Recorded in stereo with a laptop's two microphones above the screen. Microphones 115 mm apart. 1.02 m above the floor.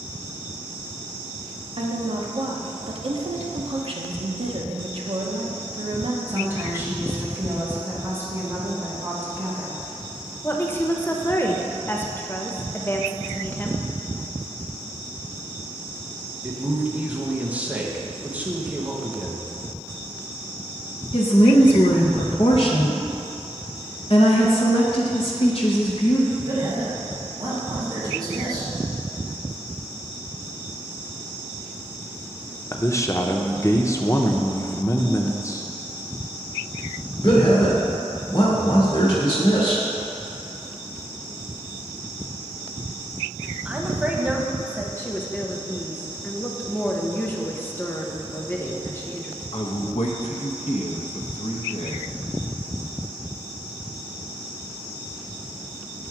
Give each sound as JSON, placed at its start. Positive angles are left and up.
{"t": 1.8, "sound": "a woman speaking", "side_deg": -55, "distance_m": 0.7}
{"t": 6.3, "sound": "a woman speaking", "side_deg": -20, "distance_m": 1.3}
{"t": 10.4, "sound": "a woman speaking", "side_deg": 20, "distance_m": 0.7}
{"t": 16.4, "sound": "a man speaking", "side_deg": -10, "distance_m": 0.7}
{"t": 21.1, "sound": "a woman speaking", "side_deg": 50, "distance_m": 0.5}
{"t": 26.4, "sound": "a man speaking", "side_deg": -35, "distance_m": 1.6}
{"t": 32.7, "sound": "a man speaking", "side_deg": 25, "distance_m": 0.6}
{"t": 37.2, "sound": "a man speaking", "side_deg": 35, "distance_m": 1.3}
{"t": 43.6, "sound": "a woman speaking", "side_deg": -10, "distance_m": 0.8}
{"t": 45.0, "sound": "a woman speaking", "side_deg": 15, "distance_m": 0.5}
{"t": 49.5, "sound": "a man speaking", "side_deg": 65, "distance_m": 0.6}